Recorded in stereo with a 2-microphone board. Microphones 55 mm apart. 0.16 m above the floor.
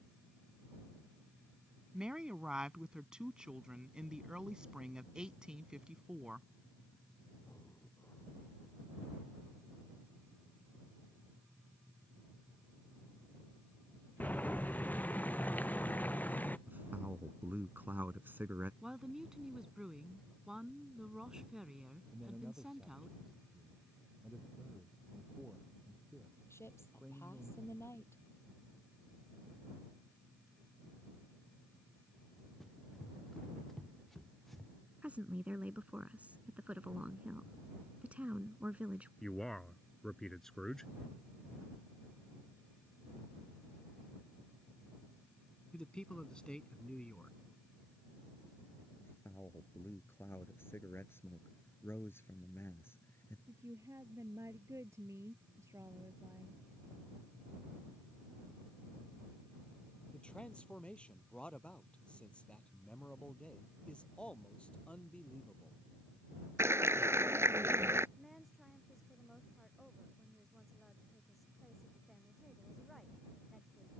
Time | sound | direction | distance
1.9 | a woman speaking | 15° right (ahead or behind) | ?
7.4 | breathing | 70° left (ahead or behind) | ?
14.2 | boiling | 35° left (ahead or behind) | ?
16.7 | a man speaking | 40° right (ahead or behind) | ?
18.8 | a woman speaking | 10° right (ahead or behind) | ?
22.1 | a man speaking | 5° right (ahead or behind) | ?
26.5 | a woman speaking | 55° left (ahead or behind) | ?
32.6 | running footsteps | 5° left (ahead or behind) | ?
35.0 | a woman speaking | 25° right (ahead or behind) | ?
39.2 | a man speaking | 10° left (ahead or behind) | ?
45.7 | a man speaking | 20° left (ahead or behind) | ?
49.0 | a man speaking | 50° left (ahead or behind) | ?
53.5 | a woman speaking | 65° right (ahead or behind) | ?
60.1 | a man speaking | 20° left (ahead or behind) | ?
66.6 | a clap | 55° right (ahead or behind) | ?
68.2 | a woman speaking | centre (ahead or behind) | ?